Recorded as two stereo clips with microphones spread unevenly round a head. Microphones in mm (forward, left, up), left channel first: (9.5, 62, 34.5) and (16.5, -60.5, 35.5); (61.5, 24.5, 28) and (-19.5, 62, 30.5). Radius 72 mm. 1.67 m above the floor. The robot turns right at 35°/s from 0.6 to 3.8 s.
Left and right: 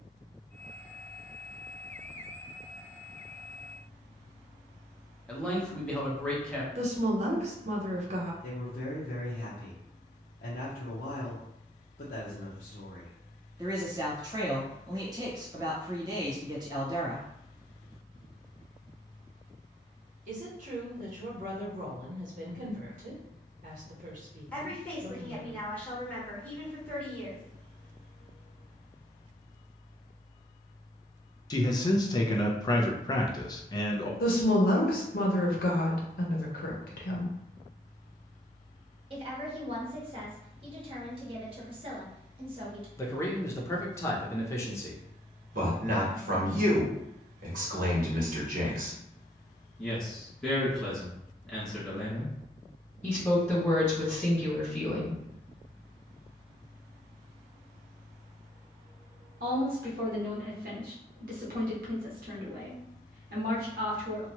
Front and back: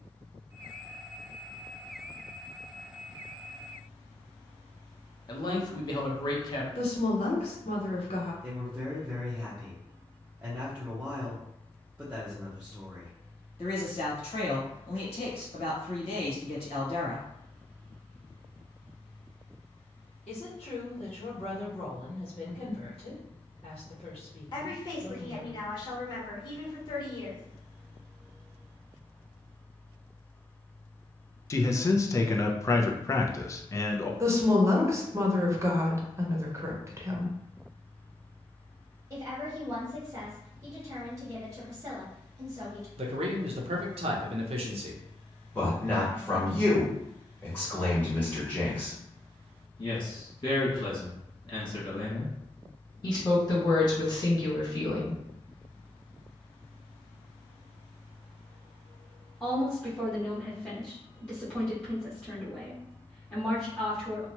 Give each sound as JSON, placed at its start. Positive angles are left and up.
{"t": 5.3, "sound": "a man speaking", "azimuth_deg": 10, "distance_m": 0.8}
{"t": 6.8, "sound": "a woman speaking", "azimuth_deg": -55, "distance_m": 0.8}
{"t": 8.4, "sound": "a man speaking", "azimuth_deg": 80, "distance_m": 0.7}
{"t": 13.6, "sound": "a man speaking", "azimuth_deg": -35, "distance_m": 1.1}
{"t": 20.3, "sound": "a woman speaking", "azimuth_deg": -70, "distance_m": 1.0}
{"t": 24.5, "sound": "a woman speaking", "azimuth_deg": 15, "distance_m": 1.3}
{"t": 31.5, "sound": "a man speaking", "azimuth_deg": 35, "distance_m": 0.6}
{"t": 34.2, "sound": "a woman speaking", "azimuth_deg": 95, "distance_m": 0.8}
{"t": 39.1, "sound": "a woman speaking", "azimuth_deg": -140, "distance_m": 0.9}
{"t": 43.0, "sound": "a man speaking", "azimuth_deg": 160, "distance_m": 0.7}
{"t": 45.5, "sound": "a man speaking", "azimuth_deg": -100, "distance_m": 1.2}
{"t": 49.8, "sound": "a man speaking", "azimuth_deg": 10, "distance_m": 1.7}
{"t": 53.0, "sound": "a woman speaking", "azimuth_deg": 10, "distance_m": 1.5}
{"t": 59.4, "sound": "a woman speaking", "azimuth_deg": -105, "distance_m": 1.1}